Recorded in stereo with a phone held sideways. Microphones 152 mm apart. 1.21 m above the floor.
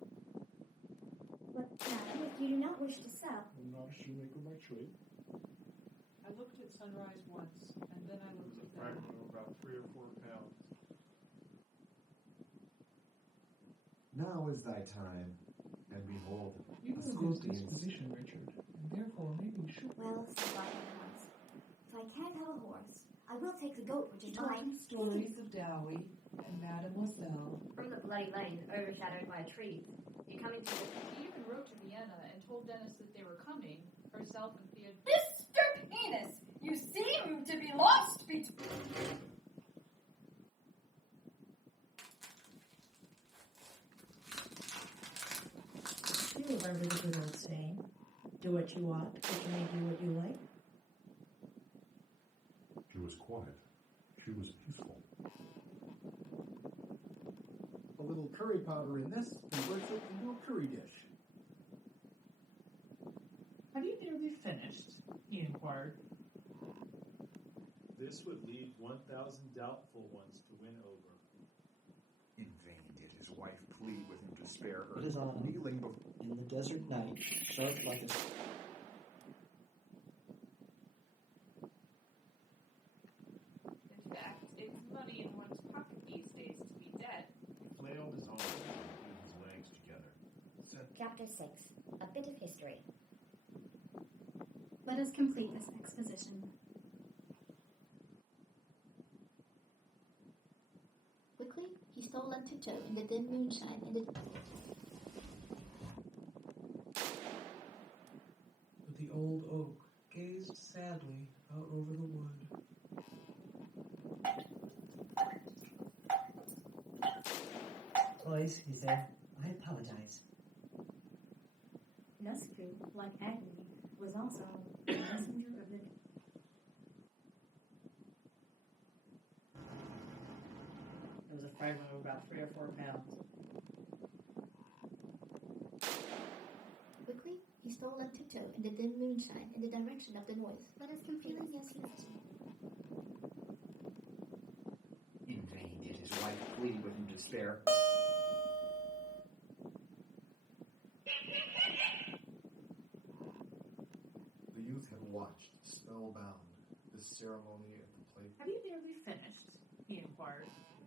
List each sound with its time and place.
1.5 s a woman speaking: 35° left (ahead or behind), 0.9 m; by 3.4 s 75° right (ahead or behind), 1.3 m
3.5 s a man speaking: 5° left (ahead or behind), 1.5 m
6.2 s a woman speaking: 25° left (ahead or behind), 0.7 m
8.4 s a man speaking: 5° right (ahead or behind), 0.9 m
14.1 s a man speaking: 15° right (ahead or behind), 1.5 m
16.8 s a woman speaking: 10° right (ahead or behind), 1.7 m
20.0 s a woman speaking: 20° right (ahead or behind), 1.0 m
24.2 s a woman speaking: 45° left (ahead or behind), 1.3 m
27.8 s a woman speaking: 10° right (ahead or behind), 1.5 m
31.0 s a woman speaking: 5° left (ahead or behind), 1.3 m
35.1 s a shout: 5° left (ahead or behind), 1.6 m
38.6 s a rattle: 5° right (ahead or behind), 0.9 m
42.0 s tearing paper: centre (ahead or behind), 0.8 m
46.4 s a woman speaking: 5° right (ahead or behind), 1.6 m
52.9 s a man speaking: 15° right (ahead or behind), 1.6 m
58.0 s a man speaking: 5° left (ahead or behind), 1.5 m
63.7 s a woman speaking: 25° right (ahead or behind), 1.3 m
68.0 s a man speaking: 25° left (ahead or behind), 0.9 m
72.4 s a man speaking: 20° right (ahead or behind), 0.5 m
75.0 s a man speaking: 45° right (ahead or behind), 0.6 m
77.2 s keys jangling: 10° right (ahead or behind), 1.5 m
83.9 s a woman speaking: 35° left (ahead or behind), 1.3 m
87.6 s a man speaking: 10° left (ahead or behind), 1.5 m
91.0 s a woman speaking: 65° right (ahead or behind), 0.6 m
94.9 s a woman speaking: 65° right (ahead or behind), 0.7 m
101.4 s a woman speaking: 30° left (ahead or behind), 0.6 m
104.2 s footsteps: centre (ahead or behind), 1.8 m; by 105.9 s 5° right (ahead or behind), 1.1 m
108.9 s a woman speaking: 10° right (ahead or behind), 1.6 m
114.2 s dripping: 10° right (ahead or behind), 1.8 m
118.2 s a man speaking: 10° right (ahead or behind), 1.6 m
122.2 s a woman speaking: 15° left (ahead or behind), 0.9 m
124.9 s a cough: 5° left (ahead or behind), 0.7 m
129.5 s an explosion: 25° right (ahead or behind), 1.0 m
131.3 s a man speaking: 75° right (ahead or behind), 1.0 m
137.1 s a woman speaking: 75° right (ahead or behind), 0.6 m
140.8 s a woman speaking: 25° right (ahead or behind), 0.6 m
145.3 s a man speaking: 15° left (ahead or behind), 0.7 m
147.7 s a guitar: 20° right (ahead or behind), 0.6 m
151.1 s laughter: 20° right (ahead or behind), 1.5 m
154.5 s a man speaking: 30° right (ahead or behind), 1.2 m
158.4 s a woman speaking: 20° left (ahead or behind), 0.8 m